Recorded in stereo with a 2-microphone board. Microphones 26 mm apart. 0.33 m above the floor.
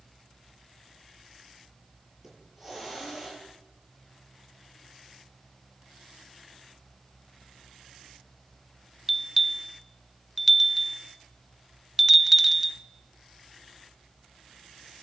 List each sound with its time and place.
2.2 s a hiss: 15° right (ahead or behind), 9 m
9.1 s a bell: 10° right (ahead or behind), 0.9 m